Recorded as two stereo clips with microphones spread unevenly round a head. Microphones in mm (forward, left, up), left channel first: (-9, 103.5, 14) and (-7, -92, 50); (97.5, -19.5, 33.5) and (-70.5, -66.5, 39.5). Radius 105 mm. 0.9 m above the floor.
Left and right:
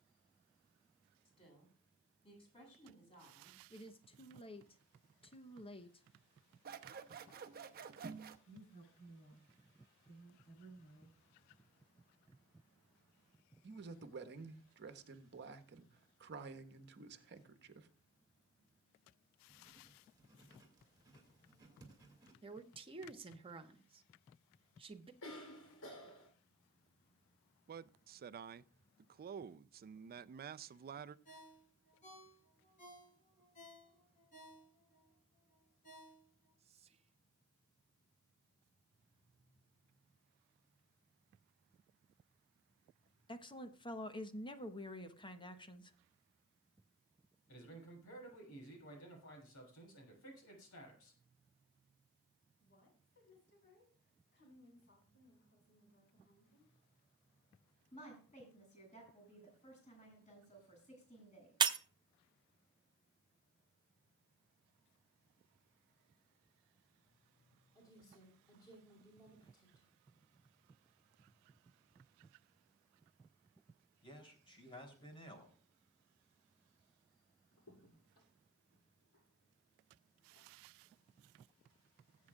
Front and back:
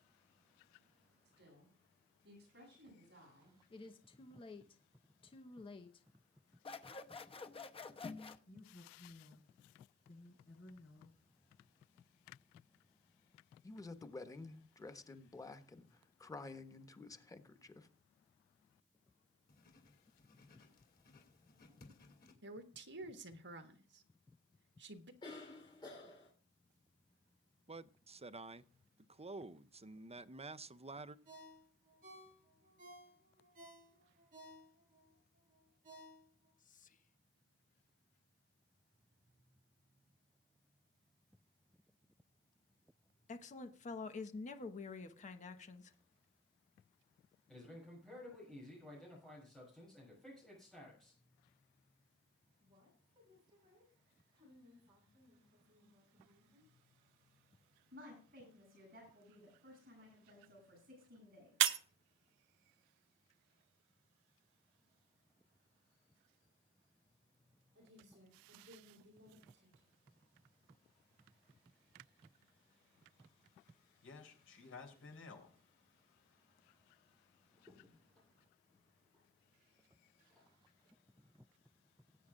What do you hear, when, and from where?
1.2 s a woman speaking: 155° left, 8 m
3.7 s a woman speaking: 60° left, 0.9 m
6.7 s scissors: 40° right, 0.9 m
8.5 s a woman speaking: 40° left, 7.5 m
13.6 s a man speaking: 50° right, 1.3 m
19.5 s writing: 15° right, 2.5 m
22.4 s a woman speaking: 155° right, 1.4 m
25.2 s a cough: 85° left, 3.5 m
27.7 s a man speaking: 120° right, 0.5 m
31.2 s a ringtone: 145° left, 8 m
36.6 s whispering: 25° right, 1.0 m
43.3 s a woman speaking: 45° left, 1.1 m
47.5 s a man speaking: 105° left, 6.5 m
52.6 s a woman speaking: 125° left, 8.5 m
57.9 s a woman speaking: 145° left, 8 m
61.6 s breaking glass: 155° right, 0.7 m
67.8 s a woman speaking: 160° left, 5 m
74.0 s a man speaking: 25° left, 3.5 m
77.5 s a crack: 105° left, 7.5 m